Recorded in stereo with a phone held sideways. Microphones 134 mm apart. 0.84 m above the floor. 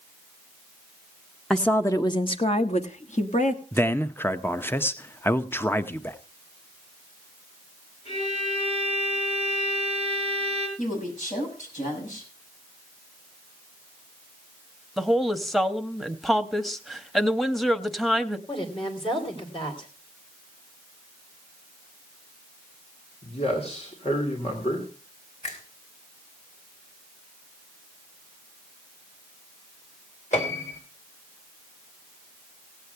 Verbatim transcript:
I saw that it was inscribed with Hebraic... Then, cried Boniface, I will drive you back. You will be choked, Judge. The whole is solemn and pompous, and the Windsor of the time... What did Mademoiselle think of that? Yes, I remember.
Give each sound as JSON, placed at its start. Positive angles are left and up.
{"t": 1.5, "sound": "a woman speaking", "side_deg": 0, "distance_m": 0.6}
{"t": 3.7, "sound": "a man speaking", "side_deg": 15, "distance_m": 0.7}
{"t": 8.1, "sound": "a violin", "side_deg": 55, "distance_m": 6.5}
{"t": 10.8, "sound": "a woman speaking", "side_deg": 60, "distance_m": 7.0}
{"t": 15.0, "sound": "a woman speaking", "side_deg": 0, "distance_m": 0.9}
{"t": 18.5, "sound": "a woman speaking", "side_deg": 40, "distance_m": 3.0}
{"t": 23.2, "sound": "a man speaking", "side_deg": 50, "distance_m": 3.0}
{"t": 25.4, "sound": "a finger snap", "side_deg": 55, "distance_m": 4.0}
{"t": 30.3, "sound": "a piano", "side_deg": 55, "distance_m": 3.0}